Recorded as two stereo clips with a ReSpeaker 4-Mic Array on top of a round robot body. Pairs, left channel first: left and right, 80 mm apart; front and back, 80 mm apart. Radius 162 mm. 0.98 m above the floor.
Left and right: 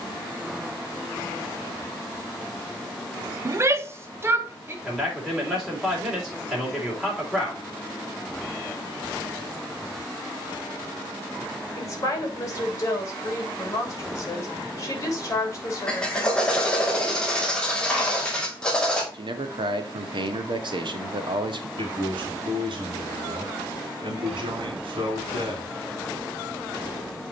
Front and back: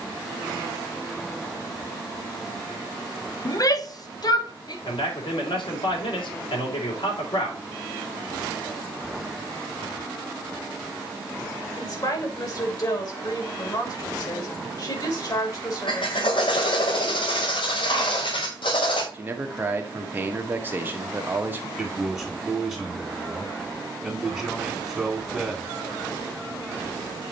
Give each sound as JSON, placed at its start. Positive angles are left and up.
{"t": 3.5, "sound": "a shout", "azimuth_deg": -40, "distance_m": 1.0}
{"t": 4.8, "sound": "a man speaking", "azimuth_deg": -5, "distance_m": 3.5}
{"t": 11.8, "sound": "a woman speaking", "azimuth_deg": 35, "distance_m": 3.0}
{"t": 15.9, "sound": "a drill", "azimuth_deg": 10, "distance_m": 1.9}
{"t": 19.1, "sound": "a man speaking", "azimuth_deg": -115, "distance_m": 1.3}
{"t": 21.8, "sound": "a man speaking", "azimuth_deg": -100, "distance_m": 2.5}